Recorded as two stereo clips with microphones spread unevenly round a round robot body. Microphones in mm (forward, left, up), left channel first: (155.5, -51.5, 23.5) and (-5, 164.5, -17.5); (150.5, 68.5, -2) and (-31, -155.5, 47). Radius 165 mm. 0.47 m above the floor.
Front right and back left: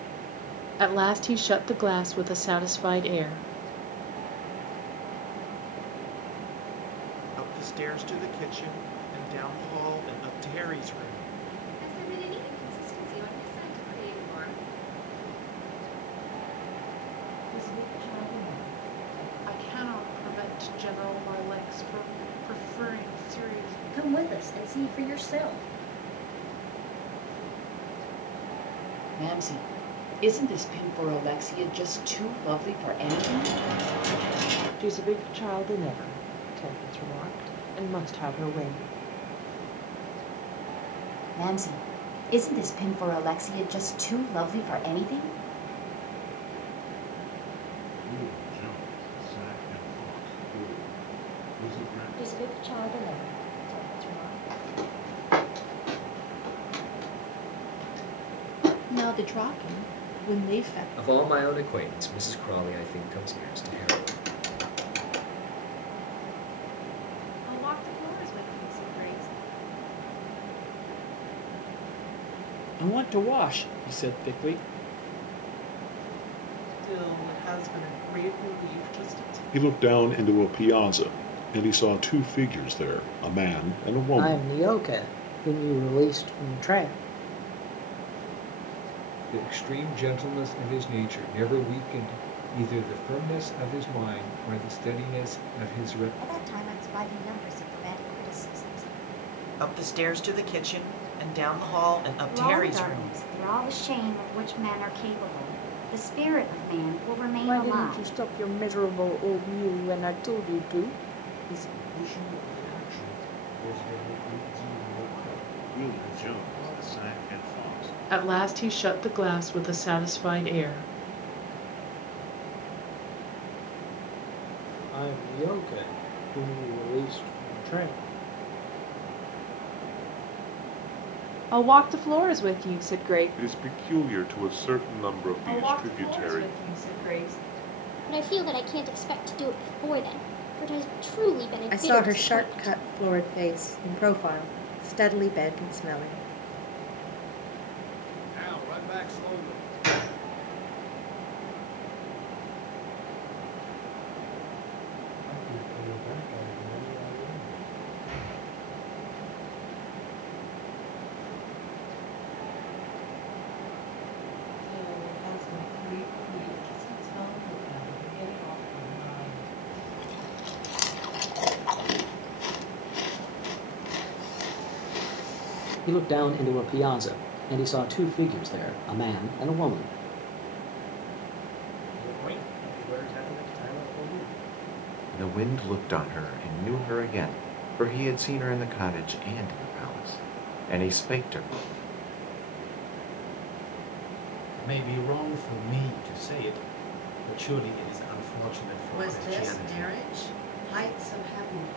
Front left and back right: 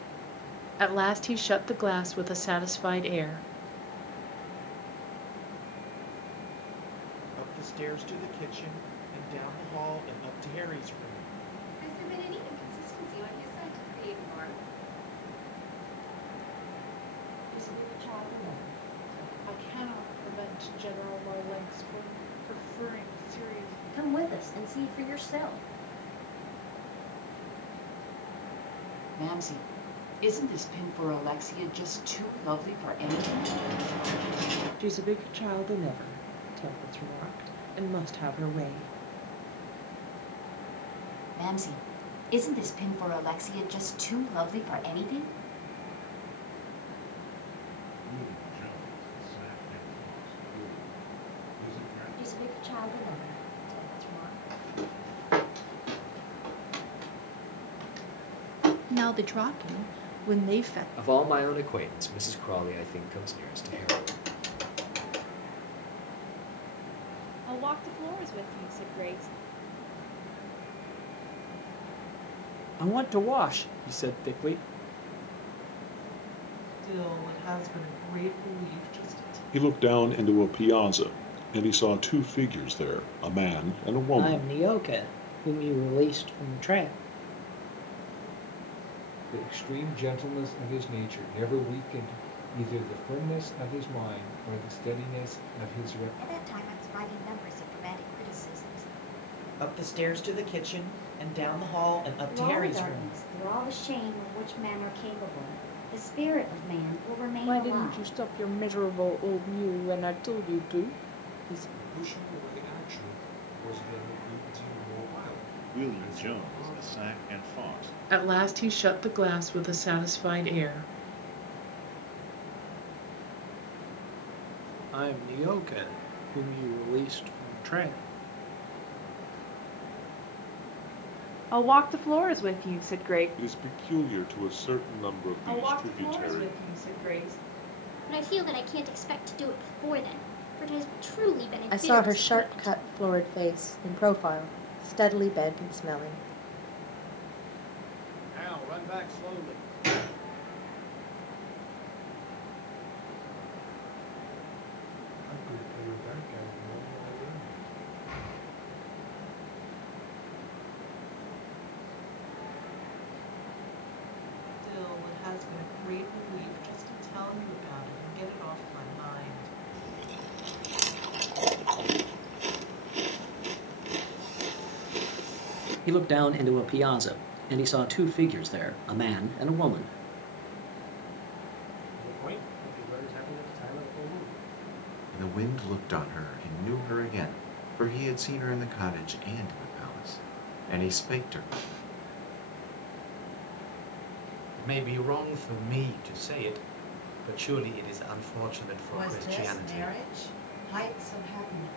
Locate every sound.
0.8 s a woman speaking: 115° left, 0.7 m
7.4 s a man speaking: 110° left, 1.3 m
11.8 s a woman speaking: 80° left, 4.5 m
17.5 s a woman speaking: 165° right, 3.5 m
19.5 s a woman speaking: 115° left, 1.6 m
23.9 s a woman speaking: 75° left, 3 m
29.2 s a woman speaking: 70° left, 2 m
33.0 s a dropped coin: 145° left, 2.5 m
34.8 s a woman speaking: 165° right, 0.8 m
41.4 s a woman speaking: 30° left, 2.5 m
48.1 s a man speaking: 115° left, 4 m
52.2 s a woman speaking: 20° left, 2.5 m
54.5 s footsteps: 165° left, 4 m; by 59.9 s 140° right, 3 m
58.9 s a woman speaking: 100° right, 0.8 m
61.0 s a man speaking: 5° right, 1.6 m
63.7 s a crack: 75° left, 4.5 m
67.5 s a woman speaking: 55° right, 1.0 m
72.8 s a man speaking: straight ahead, 0.8 m
76.8 s a woman speaking: 85° left, 3 m
79.5 s a man speaking: 5° left, 0.8 m
84.2 s a man speaking: 30° left, 1.0 m
89.3 s a man speaking: 110° left, 1.6 m
96.2 s a woman speaking: 50° left, 3 m
99.6 s a man speaking: 120° left, 1.6 m
102.3 s a woman speaking: 115° left, 1.6 m
107.5 s a woman speaking: 30° left, 0.8 m
111.8 s a man speaking: 140° right, 3.5 m
115.7 s a man speaking: 80° right, 0.9 m
118.1 s a woman speaking: 160° right, 1.1 m
124.9 s a man speaking: 130° right, 0.8 m
131.5 s a woman speaking: 105° left, 0.8 m
133.4 s a man speaking: 65° left, 0.9 m
135.4 s a woman speaking: 165° left, 3 m
138.1 s a woman speaking: 25° left, 1.1 m
141.7 s a woman speaking: straight ahead, 1.0 m
148.3 s a man speaking: 135° left, 1.5 m
149.8 s a gunshot: 160° left, 3.5 m
155.3 s a man speaking: 175° left, 1.3 m
158.1 s breathing: 65° left, 2 m
164.6 s a woman speaking: 130° right, 2.5 m
169.7 s chewing: 55° right, 0.9 m
175.9 s a man speaking: 130° right, 0.8 m
182.0 s a man speaking: 80° left, 3.5 m
185.1 s a man speaking: 35° left, 1.5 m
191.5 s a snare drum: 130° right, 1.6 m
194.6 s a man speaking: 100° right, 1.4 m
198.9 s a woman speaking: 80° left, 5 m